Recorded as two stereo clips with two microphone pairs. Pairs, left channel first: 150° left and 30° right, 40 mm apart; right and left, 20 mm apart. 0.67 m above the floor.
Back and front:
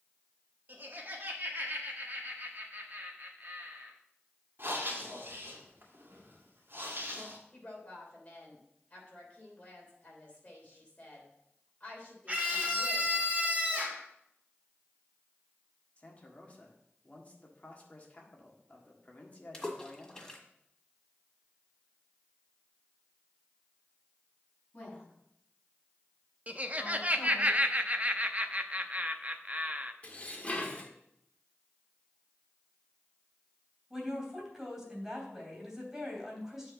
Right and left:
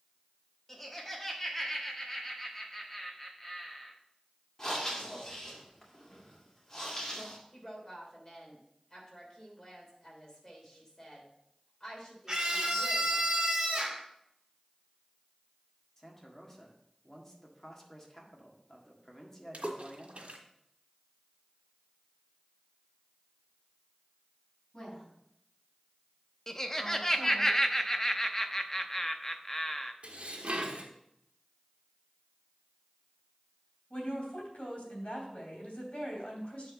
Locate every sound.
0.7 s laughter: 20° right, 1.6 m
4.6 s breathing: 30° right, 2.5 m
7.5 s a woman speaking: 145° right, 3 m
12.3 s a scream: 25° left, 1.5 m
16.0 s a man speaking: 155° right, 1.6 m
19.5 s a splash: 80° left, 1.5 m
24.7 s a woman speaking: 150° right, 4.5 m
26.5 s laughter: 30° right, 0.6 m
30.0 s dishes clattering: 95° left, 1.1 m
33.9 s a woman speaking: 105° right, 3.5 m